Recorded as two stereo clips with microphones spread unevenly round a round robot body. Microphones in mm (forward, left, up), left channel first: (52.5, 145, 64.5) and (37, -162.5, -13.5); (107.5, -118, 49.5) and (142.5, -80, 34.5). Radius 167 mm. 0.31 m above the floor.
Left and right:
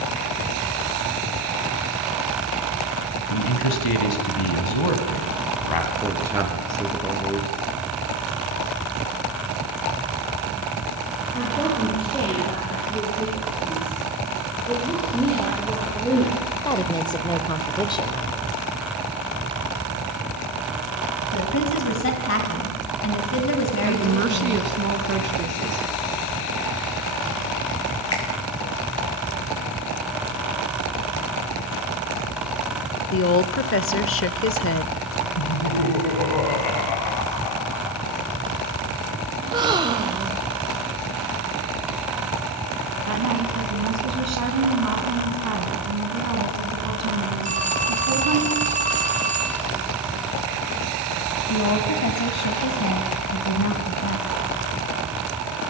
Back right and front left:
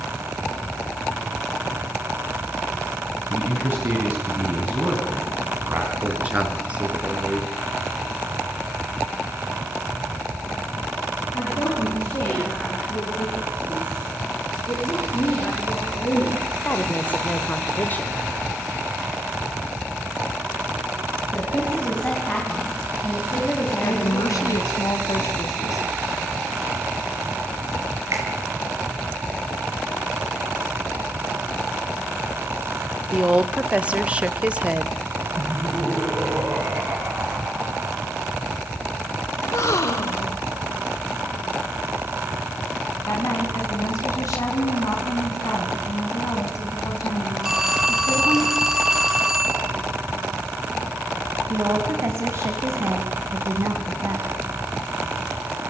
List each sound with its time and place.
3.3 s a man speaking: 95° left, 3 m
6.0 s a man speaking: 15° right, 5 m
11.3 s a woman speaking: 170° left, 6 m
16.6 s a woman speaking: straight behind, 1.4 m
21.3 s a woman speaking: 145° left, 3 m
23.8 s a woman speaking: 140° right, 2.5 m
28.1 s a finger snap: 40° left, 5 m
33.1 s a woman speaking: 45° left, 1.0 m
35.4 s laughter: 85° left, 1.8 m
39.4 s a gasp: 145° right, 1.0 m
43.1 s a woman speaking: 115° right, 4 m
47.4 s a phone ringing: 30° right, 3.5 m
51.5 s a woman speaking: 50° left, 2 m